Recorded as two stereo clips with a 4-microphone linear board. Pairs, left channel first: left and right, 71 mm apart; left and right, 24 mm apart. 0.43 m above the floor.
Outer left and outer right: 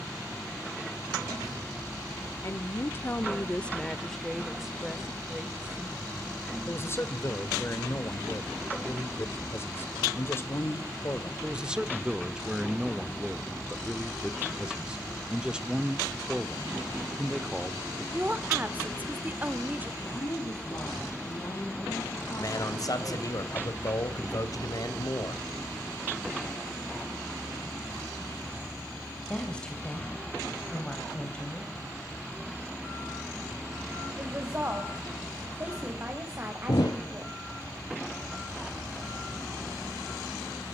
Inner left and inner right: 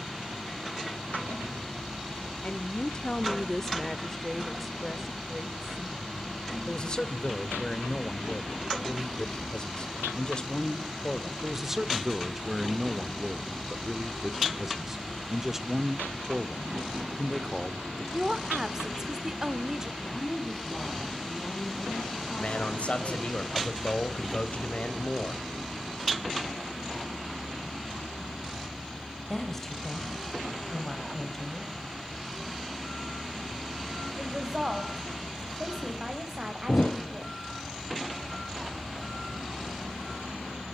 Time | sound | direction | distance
2.4 | a woman speaking | 40° left (ahead or behind) | 0.9 m
6.7 | a man speaking | 35° left (ahead or behind) | 1.7 m
11.4 | a man speaking | 10° right (ahead or behind) | 0.8 m
18.1 | a woman speaking | 25° right (ahead or behind) | 1.3 m
20.0 | a woman speaking | 45° left (ahead or behind) | 9 m
22.4 | a man speaking | 60° left (ahead or behind) | 2.5 m
29.3 | a woman speaking | 15° left (ahead or behind) | 3 m
34.2 | a woman speaking | 35° right (ahead or behind) | 2.5 m
36.7 | a thud | 75° left (ahead or behind) | 3 m